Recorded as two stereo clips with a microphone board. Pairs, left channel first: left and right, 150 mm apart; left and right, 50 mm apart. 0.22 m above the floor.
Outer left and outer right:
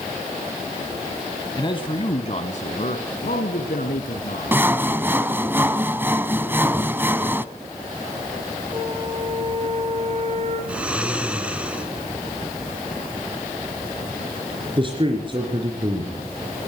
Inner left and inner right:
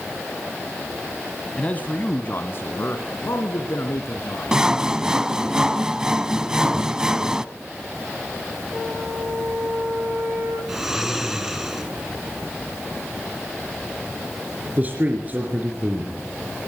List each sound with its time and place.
1.6 s a man speaking: 30° left (ahead or behind), 1.4 m; by 5.5 s 70° left (ahead or behind), 4 m
4.5 s sawing: 15° right (ahead or behind), 0.9 m
8.7 s a flute: 30° right (ahead or behind), 9 m
10.7 s snoring: 10° right (ahead or behind), 3 m
14.8 s a man speaking: 35° right (ahead or behind), 3.5 m